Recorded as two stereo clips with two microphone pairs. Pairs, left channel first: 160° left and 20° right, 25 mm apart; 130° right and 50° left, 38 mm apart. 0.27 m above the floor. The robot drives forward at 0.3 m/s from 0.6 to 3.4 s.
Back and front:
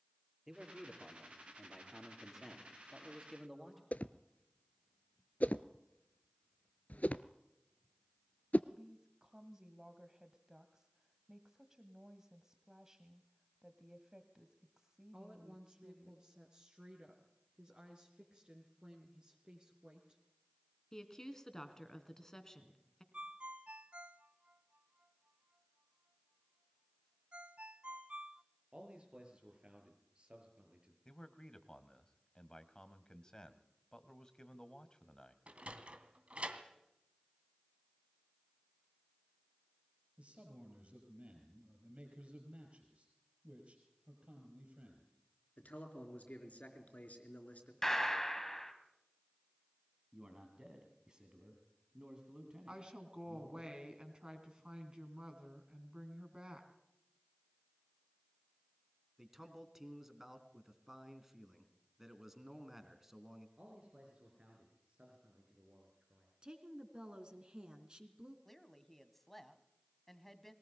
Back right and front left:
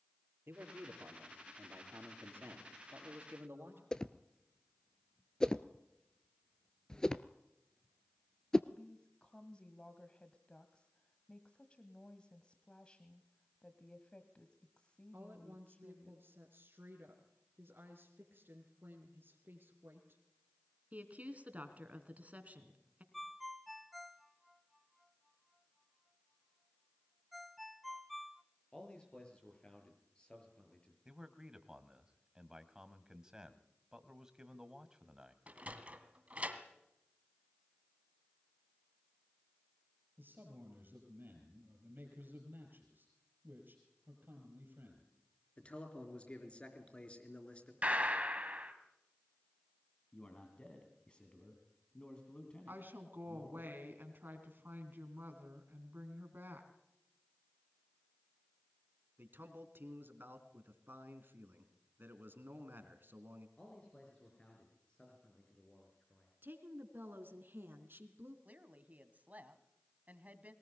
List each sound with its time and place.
0.5 s a man speaking: 55° left, 5 m; by 3.8 s 65° left, 4.5 m
3.9 s a whoosh: 155° left, 0.7 m
8.7 s a woman speaking: 80° right, 1.5 m
15.1 s a woman speaking: 35° left, 3.5 m
20.9 s a woman speaking: 95° left, 2.5 m
23.1 s a ringtone: 45° right, 1.1 m
28.7 s a man speaking: 70° right, 5.5 m
31.1 s a man speaking: 115° left, 1.6 m
35.5 s a sliding door: straight ahead, 2 m
40.2 s a man speaking: 15° left, 5 m
45.6 s a man speaking: 170° left, 4 m
47.8 s a gunshot: 90° left, 2 m
50.1 s a man speaking: 75° right, 3 m
52.7 s a woman speaking: 35° left, 3 m
59.2 s a man speaking: 55° left, 3 m
63.6 s a man speaking: 70° right, 5 m
66.4 s a woman speaking: 35° left, 2.5 m
68.5 s a woman speaking: 80° left, 1.7 m